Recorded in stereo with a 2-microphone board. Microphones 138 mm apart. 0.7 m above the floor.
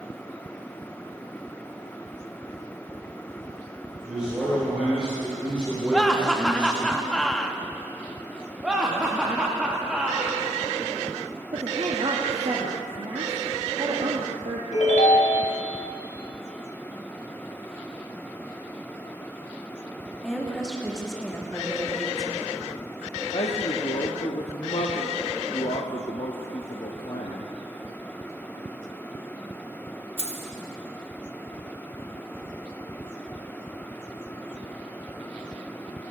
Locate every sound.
4.0 s a man speaking: 10° right (ahead or behind), 3.5 m
5.9 s laughter: 5° left (ahead or behind), 0.7 m
8.6 s laughter: 10° right (ahead or behind), 0.8 m
11.5 s a woman speaking: 50° right (ahead or behind), 0.9 m
14.7 s a ringtone: 80° left, 2.5 m
20.2 s a woman speaking: 5° left (ahead or behind), 1.5 m
23.3 s a man speaking: 55° left (ahead or behind), 0.8 m
30.2 s keys jangling: 45° right (ahead or behind), 1.4 m